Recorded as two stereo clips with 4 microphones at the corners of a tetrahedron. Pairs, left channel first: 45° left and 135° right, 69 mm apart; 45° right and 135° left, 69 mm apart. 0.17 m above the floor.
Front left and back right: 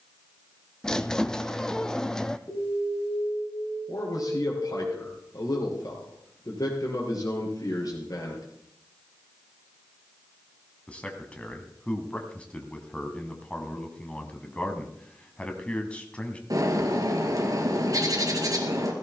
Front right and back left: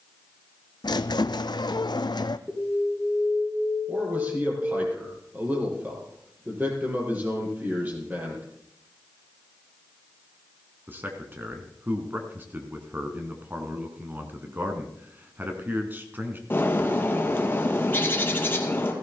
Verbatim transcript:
Or was he a piker, a little fellow, the victim of his own fears and vanity? The secretary, who breakfasted with her in the parlor looking on to the garden, had appeared strangely.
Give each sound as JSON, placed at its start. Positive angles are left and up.
{"t": 0.8, "sound": "a squeak", "azimuth_deg": -35, "distance_m": 0.6}
{"t": 2.5, "sound": "an alarm", "azimuth_deg": 65, "distance_m": 2.5}
{"t": 3.9, "sound": "a man speaking", "azimuth_deg": 70, "distance_m": 5.0}
{"t": 10.9, "sound": "a man speaking", "azimuth_deg": 105, "distance_m": 1.7}
{"t": 16.5, "sound": "a bird", "azimuth_deg": -105, "distance_m": 2.0}